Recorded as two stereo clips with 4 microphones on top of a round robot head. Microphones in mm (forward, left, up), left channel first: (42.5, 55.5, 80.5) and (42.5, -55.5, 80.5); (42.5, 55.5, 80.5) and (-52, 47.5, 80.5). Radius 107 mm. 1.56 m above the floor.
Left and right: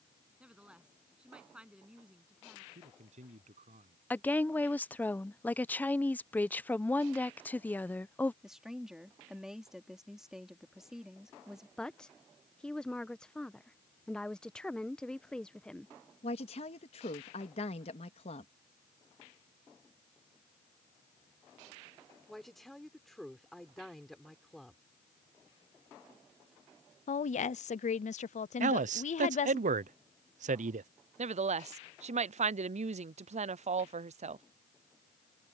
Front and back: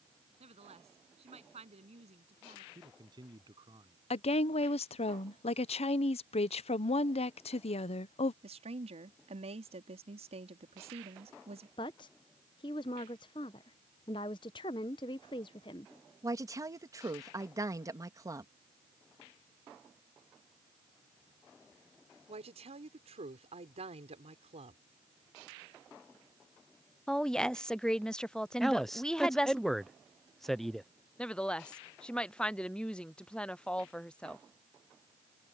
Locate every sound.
0.4 s a woman speaking: 175° right
2.8 s a man speaking: 120° right
4.1 s a woman speaking: 15° left
8.4 s a woman speaking: 175° right
11.8 s a woman speaking: 10° left
16.2 s a woman speaking: 130° left
22.3 s a woman speaking: straight behind
27.1 s a woman speaking: 90° left
28.6 s a man speaking: 80° right
31.2 s a woman speaking: 75° right